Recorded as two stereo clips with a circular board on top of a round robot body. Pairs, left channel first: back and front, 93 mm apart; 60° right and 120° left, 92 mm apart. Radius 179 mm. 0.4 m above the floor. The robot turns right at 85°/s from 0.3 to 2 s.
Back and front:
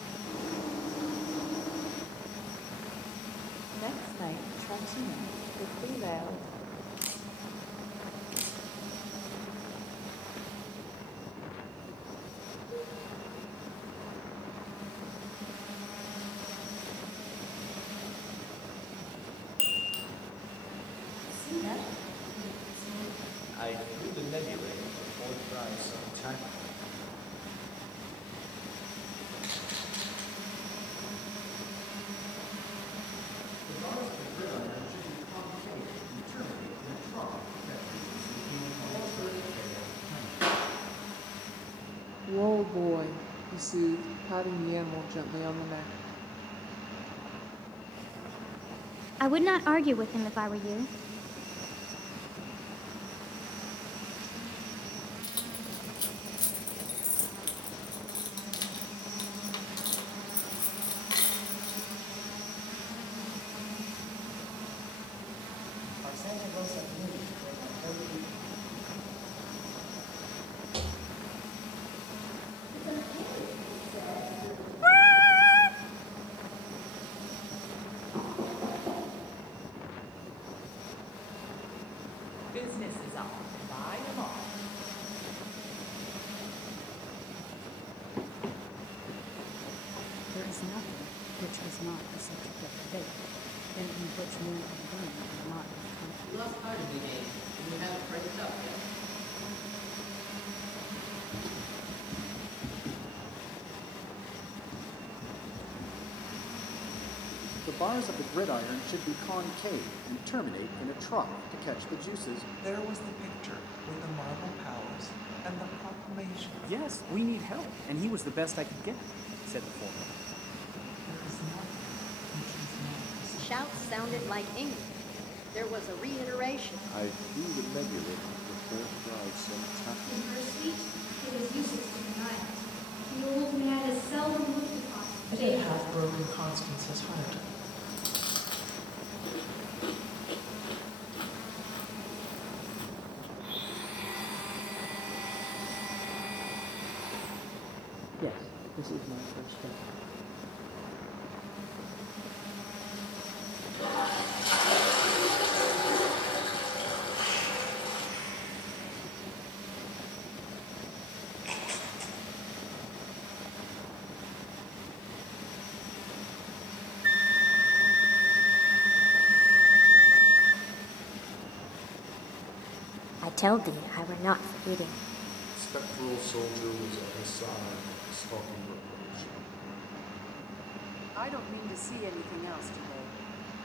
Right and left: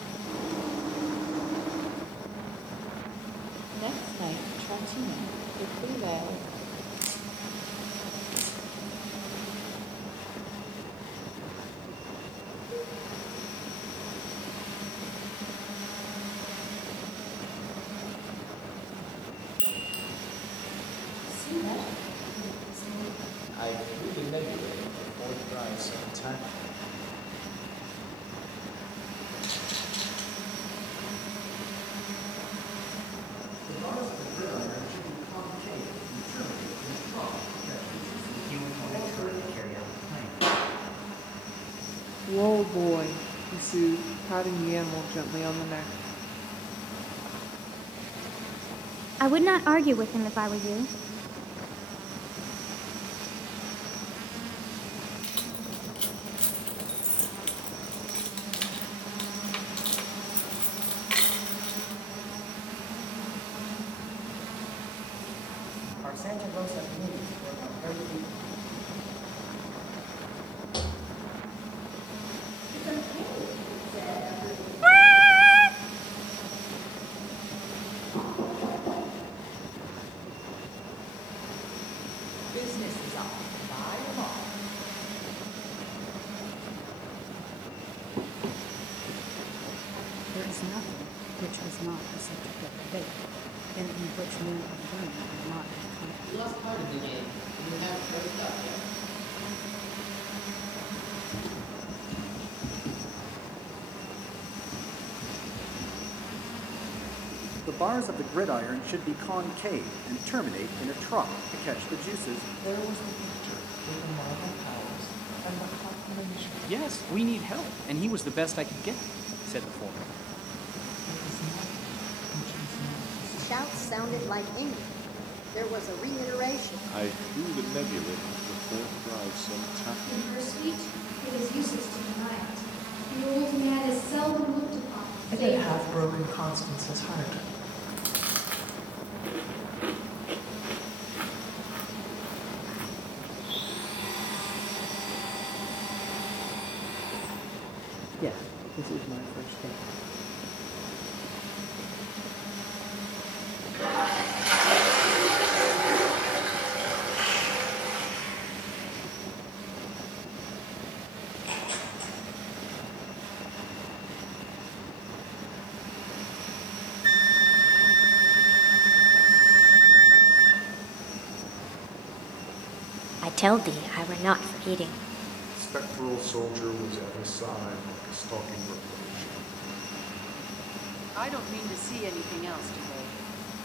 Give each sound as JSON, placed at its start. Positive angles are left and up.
{"t": 3.8, "sound": "a woman speaking", "azimuth_deg": 125, "distance_m": 1.9}
{"t": 7.0, "sound": "dripping", "azimuth_deg": 60, "distance_m": 1.8}
{"t": 12.7, "sound": "a cowbell", "azimuth_deg": -160, "distance_m": 2.5}
{"t": 19.6, "sound": "a chime", "azimuth_deg": -95, "distance_m": 3.5}
{"t": 21.1, "sound": "a woman speaking", "azimuth_deg": -75, "distance_m": 4.0}
{"t": 23.5, "sound": "a man speaking", "azimuth_deg": -110, "distance_m": 3.5}
{"t": 29.4, "sound": "a camera shutter", "azimuth_deg": -70, "distance_m": 6.0}
{"t": 33.7, "sound": "a man speaking", "azimuth_deg": -120, "distance_m": 7.5}
{"t": 38.5, "sound": "a man speaking", "azimuth_deg": -135, "distance_m": 6.0}
{"t": 40.4, "sound": "a clap", "azimuth_deg": -70, "distance_m": 6.5}
{"t": 42.3, "sound": "a woman speaking", "azimuth_deg": 5, "distance_m": 1.0}
{"t": 49.2, "sound": "a woman speaking", "azimuth_deg": 70, "distance_m": 0.8}
{"t": 55.2, "sound": "keys jangling", "azimuth_deg": -140, "distance_m": 1.6}
{"t": 66.0, "sound": "a man speaking", "azimuth_deg": 40, "distance_m": 3.5}
{"t": 70.7, "sound": "a rattle", "azimuth_deg": -20, "distance_m": 0.6}
{"t": 72.7, "sound": "a woman speaking", "azimuth_deg": -155, "distance_m": 6.0}
{"t": 74.8, "sound": "singing", "azimuth_deg": -155, "distance_m": 0.6}
{"t": 78.1, "sound": "knocking", "azimuth_deg": -65, "distance_m": 8.0}
{"t": 82.5, "sound": "a woman speaking", "azimuth_deg": -110, "distance_m": 3.5}
{"t": 88.2, "sound": "running footsteps", "azimuth_deg": 85, "distance_m": 0.7}
{"t": 90.3, "sound": "a man speaking", "azimuth_deg": 155, "distance_m": 1.3}
{"t": 96.2, "sound": "a man speaking", "azimuth_deg": -70, "distance_m": 8.0}
{"t": 101.0, "sound": "footsteps", "azimuth_deg": -30, "distance_m": 1.9}
{"t": 107.7, "sound": "a man speaking", "azimuth_deg": 180, "distance_m": 1.5}
{"t": 112.6, "sound": "a woman speaking", "azimuth_deg": -85, "distance_m": 3.0}
{"t": 116.6, "sound": "a man speaking", "azimuth_deg": 15, "distance_m": 0.9}
{"t": 121.1, "sound": "a man speaking", "azimuth_deg": -60, "distance_m": 4.0}
{"t": 123.3, "sound": "a woman speaking", "azimuth_deg": -105, "distance_m": 1.8}
{"t": 126.9, "sound": "a man speaking", "azimuth_deg": -160, "distance_m": 1.2}
{"t": 130.1, "sound": "a woman speaking", "azimuth_deg": -105, "distance_m": 8.0}
{"t": 135.3, "sound": "a woman speaking", "azimuth_deg": 5, "distance_m": 3.0}
{"t": 137.7, "sound": "chewing", "azimuth_deg": -170, "distance_m": 1.5}
{"t": 143.4, "sound": "a blender", "azimuth_deg": -75, "distance_m": 5.5}
{"t": 148.2, "sound": "a man speaking", "azimuth_deg": -5, "distance_m": 1.2}
{"t": 153.7, "sound": "a toilet flushing", "azimuth_deg": -165, "distance_m": 4.0}
{"t": 157.1, "sound": "laughter", "azimuth_deg": -140, "distance_m": 7.0}
{"t": 161.2, "sound": "tearing paper", "azimuth_deg": -90, "distance_m": 5.0}
{"t": 167.0, "sound": "a flute", "azimuth_deg": 70, "distance_m": 0.5}
{"t": 173.2, "sound": "a woman speaking", "azimuth_deg": -155, "distance_m": 0.9}
{"t": 175.6, "sound": "a man speaking", "azimuth_deg": -165, "distance_m": 2.5}
{"t": 181.1, "sound": "a woman speaking", "azimuth_deg": 40, "distance_m": 1.7}